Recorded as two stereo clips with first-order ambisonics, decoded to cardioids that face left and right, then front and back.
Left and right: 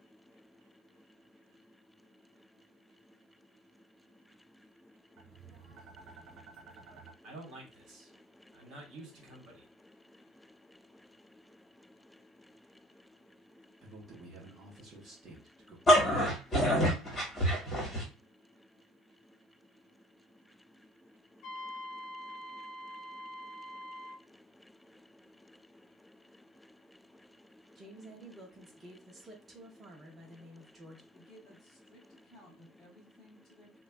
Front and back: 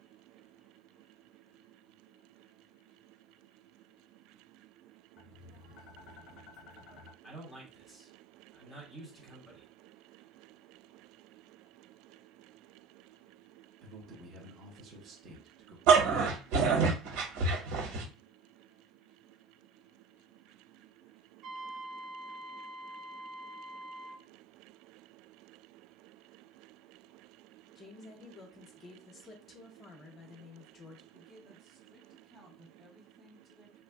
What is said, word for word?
I don't like this. I'm not used to company. I vote that we have an officer of state to go... James Andy Wilkins gave the slip to a farmer by the name of George. They gave a strict account of everything to their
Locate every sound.
5.2 s tapping: 45° right, 1.0 m
7.2 s a man speaking: 85° right, 1.4 m
13.8 s a man speaking: 135° right, 0.9 m
15.9 s a dog barking: 170° left, 1.1 m
21.4 s a trumpet: 135° left, 0.5 m
27.8 s a woman speaking: 30° right, 0.7 m
31.1 s a woman speaking: 125° left, 1.2 m